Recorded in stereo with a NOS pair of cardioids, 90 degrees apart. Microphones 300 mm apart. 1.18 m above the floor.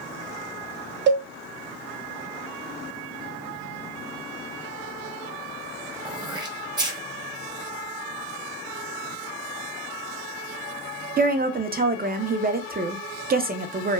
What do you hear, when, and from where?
1.1 s a cowbell: 40° right, 0.6 m
6.0 s throat clearing: 15° right, 0.8 m
11.2 s a woman speaking: 35° right, 0.5 m